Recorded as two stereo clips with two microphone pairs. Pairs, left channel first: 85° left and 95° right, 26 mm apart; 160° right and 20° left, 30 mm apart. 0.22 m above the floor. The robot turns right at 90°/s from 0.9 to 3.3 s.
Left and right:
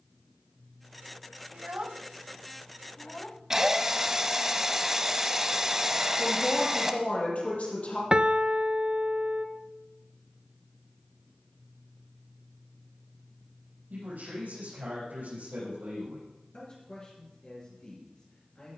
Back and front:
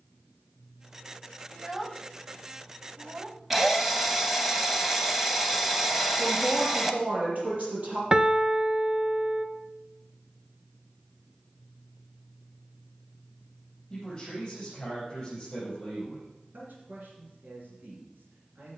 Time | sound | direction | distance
1.5 | a child speaking | 105° right | 0.9 m
3.5 | a drill | 55° right | 1.0 m
6.2 | a woman speaking | 50° left | 6 m
8.1 | a piano | 50° right | 0.9 m
13.9 | a man speaking | 90° right | 6.5 m
16.5 | a man speaking | 25° left | 4.5 m